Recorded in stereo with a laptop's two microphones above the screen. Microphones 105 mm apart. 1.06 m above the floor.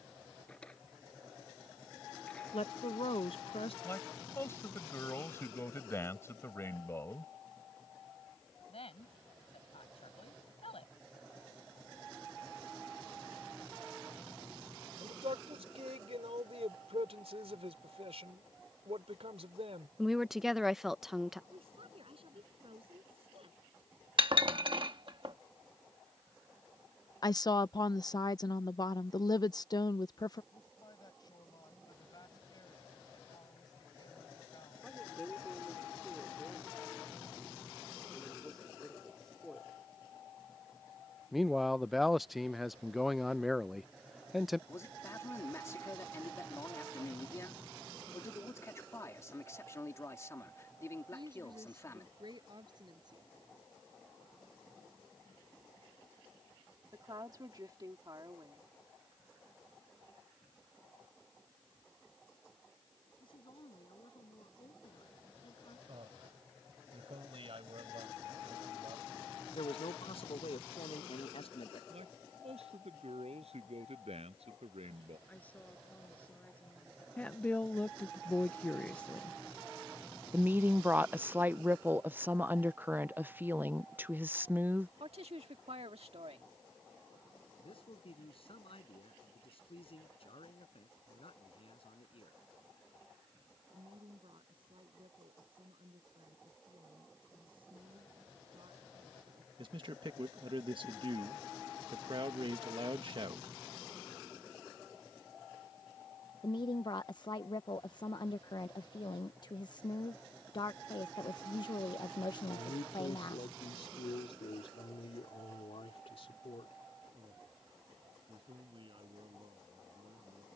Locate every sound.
0.5 s a drawer: 10° left (ahead or behind)
2.5 s a woman speaking: 65° left (ahead or behind)
3.8 s a man speaking: 25° left (ahead or behind)
8.7 s a woman speaking: 70° left (ahead or behind)
15.0 s a man speaking: 75° right (ahead or behind)
20.0 s a woman speaking: 5° right (ahead or behind)
21.5 s a woman speaking: 65° right (ahead or behind)
24.2 s dishes clattering: 55° right (ahead or behind)
27.2 s a woman speaking: 40° left (ahead or behind)
30.5 s a man speaking: 40° left (ahead or behind)
34.8 s a woman speaking: 5° left (ahead or behind)
41.3 s a man speaking: centre (ahead or behind)
44.7 s a man speaking: 30° left (ahead or behind)
51.1 s a woman speaking: 45° right (ahead or behind)
56.9 s a woman speaking: 40° right (ahead or behind)
63.2 s a woman speaking: 50° left (ahead or behind)
65.9 s a man speaking: 65° right (ahead or behind)
69.5 s a man speaking: 65° left (ahead or behind)
71.9 s a man speaking: 90° right
75.3 s a woman speaking: 15° left (ahead or behind)
77.2 s a woman speaking: 15° left (ahead or behind)
80.3 s a woman speaking: 20° right (ahead or behind)
85.0 s a woman speaking: 80° right
87.6 s a man speaking: 65° left (ahead or behind)
93.7 s a woman speaking: 55° right (ahead or behind)
99.6 s a man speaking: 55° right (ahead or behind)
106.4 s a woman speaking: 45° left (ahead or behind)
112.5 s a man speaking: 70° left (ahead or behind)
117.1 s a man speaking: 55° right (ahead or behind)